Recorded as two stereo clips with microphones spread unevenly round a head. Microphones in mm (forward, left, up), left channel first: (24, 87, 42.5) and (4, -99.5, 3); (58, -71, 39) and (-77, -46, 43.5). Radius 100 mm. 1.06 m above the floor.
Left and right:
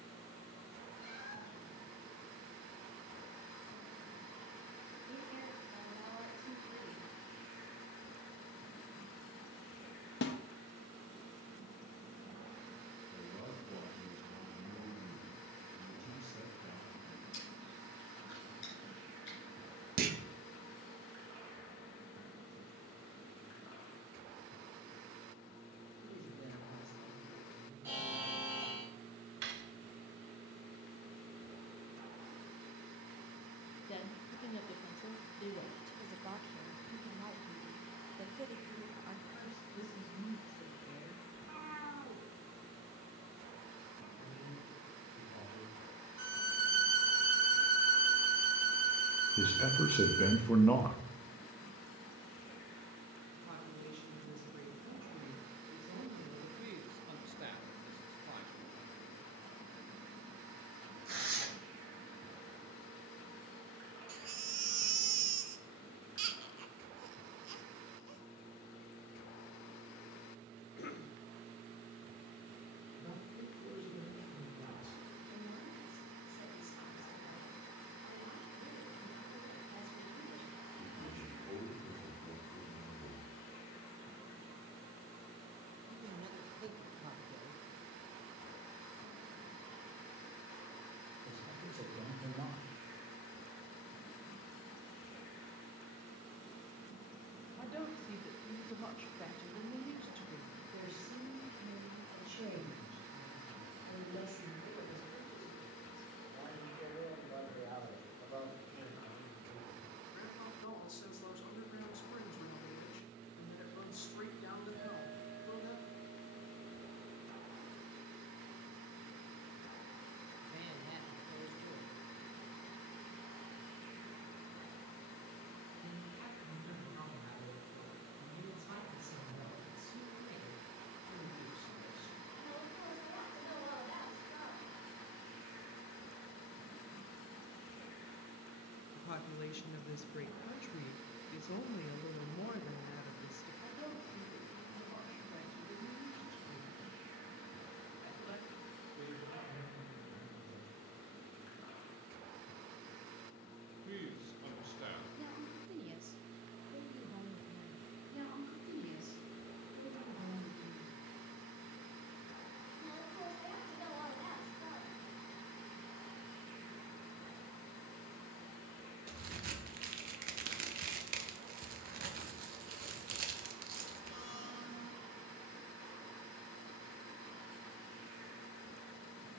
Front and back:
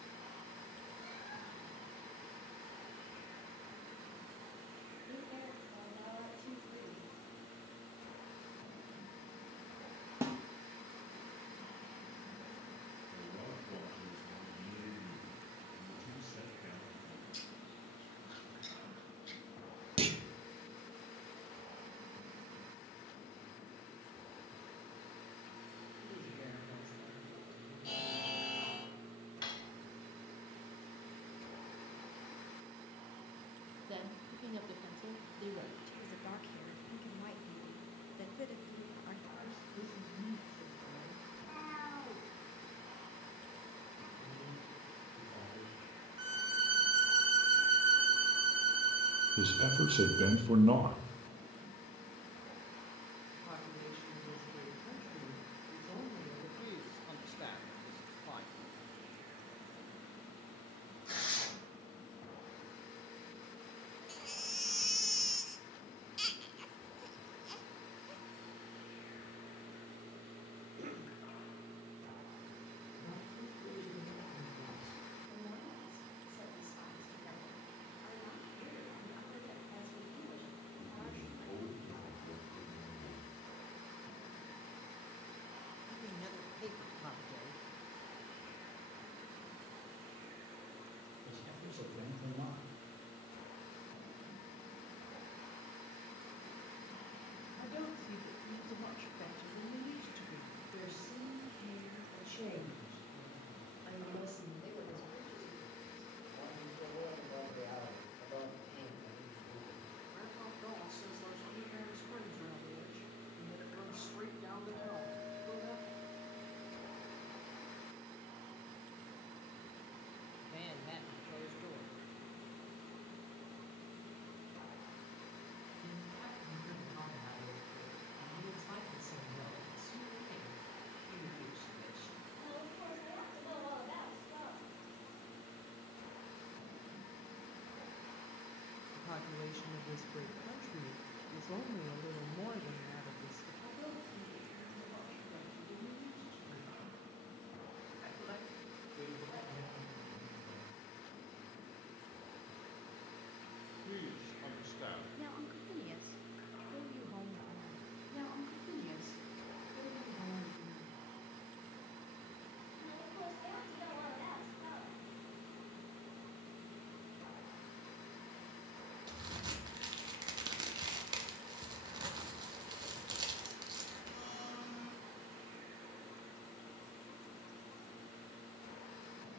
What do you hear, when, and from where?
1.0 s a cat meowing: 40° left, 3 m
5.1 s a woman speaking: 140° right, 2 m
10.2 s a snare drum: 100° left, 0.6 m
13.1 s a man speaking: 45° right, 4 m
17.3 s chewing: 55° left, 3 m
20.0 s a clunk: 140° right, 0.6 m
26.0 s a woman speaking: 65° right, 2.5 m
27.8 s a buzzer: 20° right, 2.5 m
29.4 s cutlery clinking: 65° right, 0.5 m
33.9 s a woman speaking: 140° left, 0.7 m
35.9 s a woman speaking: 30° right, 0.6 m
39.3 s a woman speaking: 55° left, 2.5 m
41.3 s a cat meowing: 100° right, 1.4 m
44.2 s a man speaking: 45° left, 2.5 m
46.2 s a violin: 145° right, 1.1 m
49.4 s a man speaking: 175° left, 0.8 m
53.3 s a woman speaking: 90° right, 1.4 m
56.6 s a man speaking: 70° right, 1.0 m
61.0 s tearing paper: 60° right, 2.5 m
64.1 s a baby crying: 100° right, 0.6 m
70.8 s a cough: 125° left, 0.8 m
73.0 s a man speaking: straight ahead, 5 m
75.3 s a woman speaking: 85° right, 2.5 m
80.8 s a man speaking: 5° right, 3 m
85.9 s a man speaking: 95° right, 0.7 m
91.2 s a man speaking: 160° right, 1.8 m
97.6 s a woman speaking: 5° right, 1.1 m
100.7 s a woman speaking: 75° right, 4.5 m
104.6 s a man speaking: 10° left, 5 m
110.1 s a woman speaking: 70° left, 1.3 m
114.8 s a clink: 50° right, 3 m
120.4 s a man speaking: 95° right, 1.2 m
125.8 s a man speaking: 90° right, 3.5 m
132.4 s a woman speaking: 25° left, 4.5 m
138.9 s a woman speaking: 50° left, 0.6 m
143.6 s a woman speaking: 10° left, 3 m
148.0 s a woman speaking: 80° right, 4 m
153.8 s a man speaking: 70° right, 1.3 m
155.2 s a woman speaking: 115° right, 0.8 m
158.1 s a woman speaking: 85° right, 3 m
162.8 s a woman speaking: 30° right, 3.5 m
169.1 s a crack: 145° right, 0.7 m
174.0 s a blender: 45° left, 3 m